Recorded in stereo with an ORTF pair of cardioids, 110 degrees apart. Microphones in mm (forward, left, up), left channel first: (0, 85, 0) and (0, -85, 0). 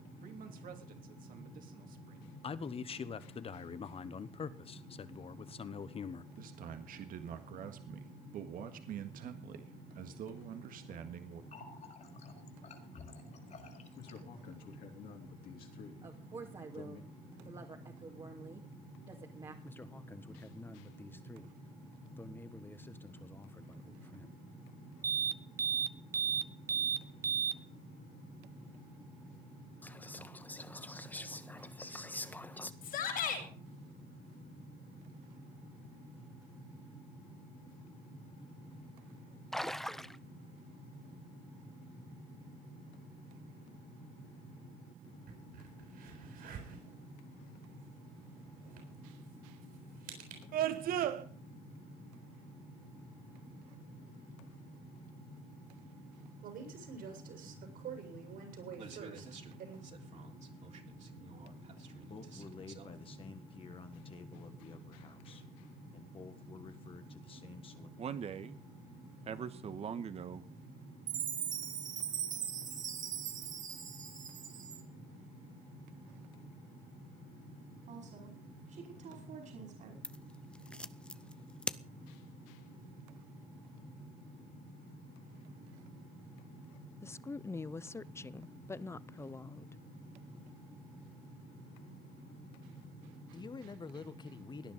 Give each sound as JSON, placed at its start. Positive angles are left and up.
{"t": 0.2, "sound": "a man speaking", "azimuth_deg": -60, "distance_m": 3.5}
{"t": 2.4, "sound": "a man speaking", "azimuth_deg": 40, "distance_m": 1.2}
{"t": 6.4, "sound": "a man speaking", "azimuth_deg": -65, "distance_m": 1.7}
{"t": 11.5, "sound": "a running tap", "azimuth_deg": 50, "distance_m": 4.0}
{"t": 13.9, "sound": "a man speaking", "azimuth_deg": 70, "distance_m": 3.5}
{"t": 16.0, "sound": "a woman speaking", "azimuth_deg": -30, "distance_m": 2.5}
{"t": 19.6, "sound": "a man speaking", "azimuth_deg": 15, "distance_m": 1.6}
{"t": 25.0, "sound": "an alarm", "azimuth_deg": -20, "distance_m": 0.9}
{"t": 29.8, "sound": "whispering", "azimuth_deg": 10, "distance_m": 1.3}
{"t": 32.8, "sound": "a shout", "azimuth_deg": 65, "distance_m": 6.5}
{"t": 39.5, "sound": "a splash", "azimuth_deg": 0, "distance_m": 0.5}
{"t": 45.3, "sound": "a crack", "azimuth_deg": -70, "distance_m": 7.0}
{"t": 50.5, "sound": "a scream", "azimuth_deg": -70, "distance_m": 1.0}
{"t": 56.4, "sound": "a woman speaking", "azimuth_deg": -70, "distance_m": 7.0}
{"t": 58.8, "sound": "a man speaking", "azimuth_deg": -50, "distance_m": 3.5}
{"t": 62.1, "sound": "a man speaking", "azimuth_deg": 35, "distance_m": 1.5}
{"t": 68.0, "sound": "a man speaking", "azimuth_deg": -40, "distance_m": 1.3}
{"t": 71.1, "sound": "a chime", "azimuth_deg": -55, "distance_m": 2.5}
{"t": 77.9, "sound": "a woman speaking", "azimuth_deg": -55, "distance_m": 5.0}
{"t": 80.0, "sound": "scissors", "azimuth_deg": 5, "distance_m": 0.7}
{"t": 87.0, "sound": "a woman speaking", "azimuth_deg": 15, "distance_m": 0.5}
{"t": 93.3, "sound": "a man speaking", "azimuth_deg": 25, "distance_m": 1.2}